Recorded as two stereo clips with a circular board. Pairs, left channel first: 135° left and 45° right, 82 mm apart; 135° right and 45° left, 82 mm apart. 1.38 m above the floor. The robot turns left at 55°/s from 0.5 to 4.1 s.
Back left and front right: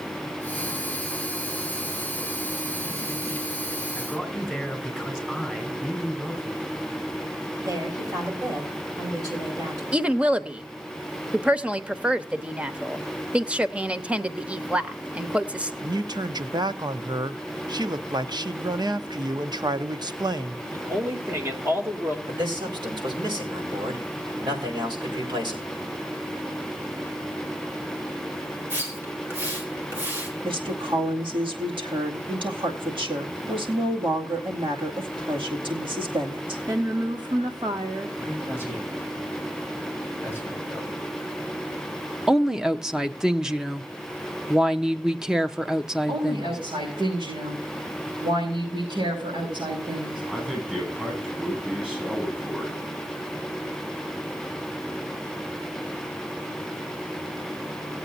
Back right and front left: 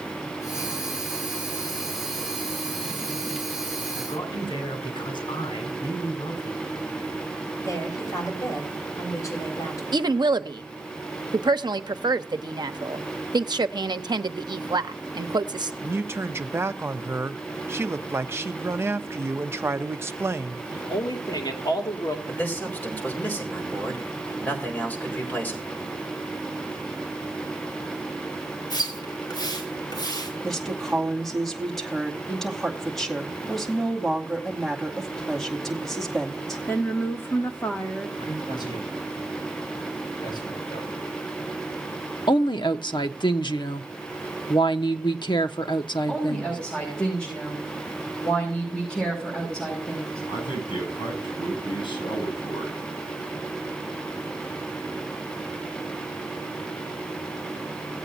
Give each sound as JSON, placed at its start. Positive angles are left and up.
{"t": 4.0, "sound": "a man speaking", "azimuth_deg": -120, "distance_m": 4.0}
{"t": 7.6, "sound": "a woman speaking", "azimuth_deg": -85, "distance_m": 5.0}
{"t": 9.9, "sound": "a woman speaking", "azimuth_deg": 30, "distance_m": 0.9}
{"t": 15.8, "sound": "a man speaking", "azimuth_deg": -15, "distance_m": 0.8}
{"t": 20.7, "sound": "a man speaking", "azimuth_deg": -105, "distance_m": 2.5}
{"t": 22.3, "sound": "a man speaking", "azimuth_deg": -65, "distance_m": 4.5}
{"t": 28.7, "sound": "a splash", "azimuth_deg": -110, "distance_m": 3.0}
{"t": 30.4, "sound": "a woman speaking", "azimuth_deg": -50, "distance_m": 2.5}
{"t": 36.7, "sound": "a woman speaking", "azimuth_deg": -75, "distance_m": 2.5}
{"t": 38.2, "sound": "a man speaking", "azimuth_deg": -105, "distance_m": 7.0}
{"t": 42.3, "sound": "a woman speaking", "azimuth_deg": -130, "distance_m": 0.9}
{"t": 46.1, "sound": "a woman speaking", "azimuth_deg": -60, "distance_m": 6.0}
{"t": 50.3, "sound": "a man speaking", "azimuth_deg": -125, "distance_m": 8.5}